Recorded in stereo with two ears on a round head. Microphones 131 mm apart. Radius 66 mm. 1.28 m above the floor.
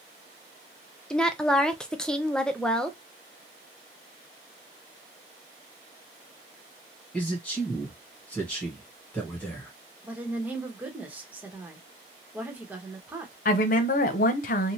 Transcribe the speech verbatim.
Did not Alaric the king love it well? Is it you, said she, that were there? What in the name of goodness, said I, what have you got in the pot? I remember at one time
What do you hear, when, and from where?
1.1 s a woman speaking: 5° left (ahead or behind), 0.5 m
7.1 s a man speaking: 10° left (ahead or behind), 1.6 m
10.0 s a woman speaking: 10° right (ahead or behind), 0.9 m
13.4 s a woman speaking: 60° left (ahead or behind), 0.6 m